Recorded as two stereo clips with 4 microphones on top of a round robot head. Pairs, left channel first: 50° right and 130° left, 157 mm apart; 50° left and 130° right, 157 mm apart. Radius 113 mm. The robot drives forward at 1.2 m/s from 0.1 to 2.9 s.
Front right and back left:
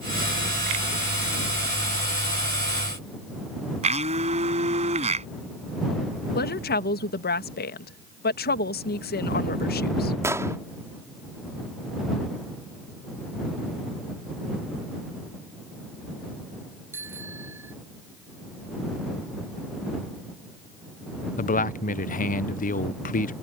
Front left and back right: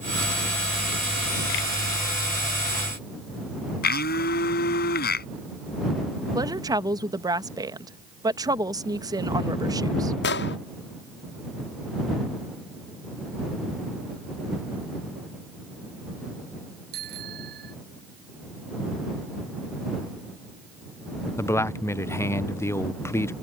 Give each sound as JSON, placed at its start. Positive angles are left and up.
{"t": 3.8, "sound": "a blender", "azimuth_deg": 80}
{"t": 6.3, "sound": "a woman speaking", "azimuth_deg": -65}
{"t": 10.2, "sound": "an explosion", "azimuth_deg": 55}
{"t": 16.9, "sound": "a bicycle bell", "azimuth_deg": -155}
{"t": 21.4, "sound": "a man speaking", "azimuth_deg": -20}